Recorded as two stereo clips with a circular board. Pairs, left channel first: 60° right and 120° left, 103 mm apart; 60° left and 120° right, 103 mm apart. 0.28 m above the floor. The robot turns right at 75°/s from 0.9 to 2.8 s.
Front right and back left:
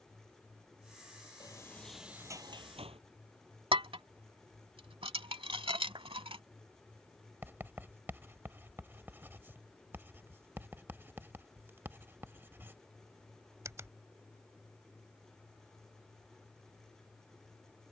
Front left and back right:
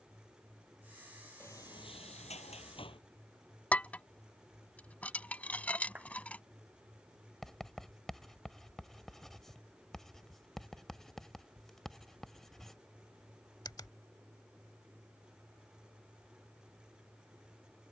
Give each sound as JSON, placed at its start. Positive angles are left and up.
{"t": 1.4, "sound": "a sliding door", "azimuth_deg": -10}
{"t": 3.7, "sound": "dishes clattering", "azimuth_deg": 135}
{"t": 6.0, "sound": "a clap", "azimuth_deg": 165}
{"t": 7.4, "sound": "writing", "azimuth_deg": 140}
{"t": 13.7, "sound": "a finger snap", "azimuth_deg": 75}